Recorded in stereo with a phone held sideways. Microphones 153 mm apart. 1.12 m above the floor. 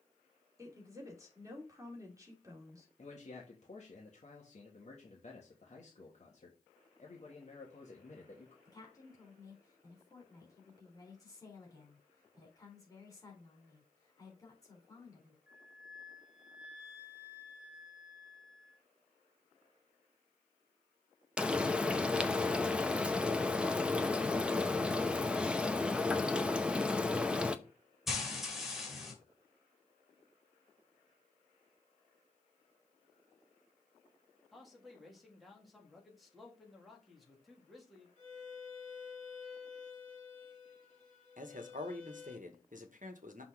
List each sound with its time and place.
0.6 s a woman speaking: 20° right (ahead or behind), 2.5 m
3.0 s a man speaking: 50° left (ahead or behind), 1.6 m
8.7 s a woman speaking: 20° left (ahead or behind), 3.5 m
15.5 s a flute: 10° right (ahead or behind), 3.5 m
21.4 s frying: 5° right (ahead or behind), 0.6 m
28.1 s frying: centre (ahead or behind), 2.5 m
34.5 s a man speaking: centre (ahead or behind), 2.5 m
38.2 s a violin: 40° right (ahead or behind), 3 m
41.4 s a man speaking: 60° right (ahead or behind), 1.3 m